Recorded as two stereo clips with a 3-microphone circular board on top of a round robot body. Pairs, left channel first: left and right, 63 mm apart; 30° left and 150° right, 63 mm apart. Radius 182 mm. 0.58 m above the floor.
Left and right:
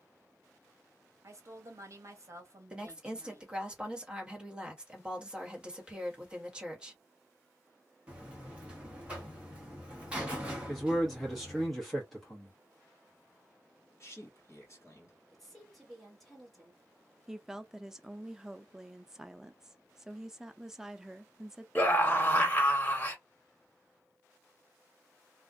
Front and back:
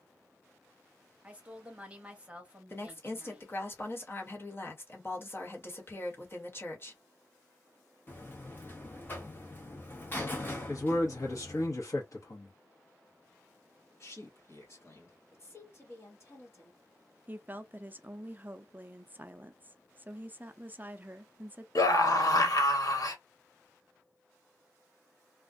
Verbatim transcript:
I stole the money myself from the The next instant, the grasp on his arm had relaxed, and Baldassar had disappeared within the church. His words had a strange effect upon me. Sheep, he exclaimed. It seemed to be untentative. He felt that his only hope lay in silence, so he sat beside her and said,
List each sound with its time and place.
1.2 s a woman speaking: 85° right, 1.2 m
2.7 s a woman speaking: 15° right, 1.3 m
8.1 s a buzzer: 20° right, 1.2 m
10.7 s a man speaking: straight ahead, 0.9 m
14.0 s a man speaking: 65° left, 1.7 m
15.3 s a woman speaking: 5° left, 1.7 m
17.3 s a woman speaking: 165° right, 0.6 m
21.8 s a scream: 30° left, 1.3 m